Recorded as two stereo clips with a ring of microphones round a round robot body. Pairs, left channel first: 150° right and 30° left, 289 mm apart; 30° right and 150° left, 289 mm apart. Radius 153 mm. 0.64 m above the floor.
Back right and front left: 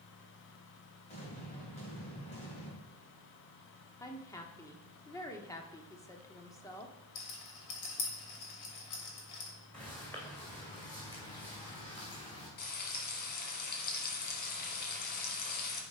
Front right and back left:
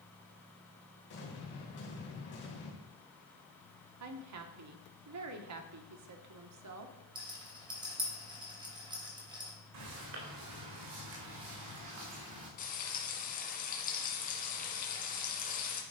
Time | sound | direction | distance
1.1 | an explosion | 80° right | 3.5 m
4.0 | a woman speaking | 130° left | 1.2 m
7.2 | a rattle | 135° right | 3 m
9.7 | footsteps | 125° left | 3 m
12.6 | frying | 90° right | 1.6 m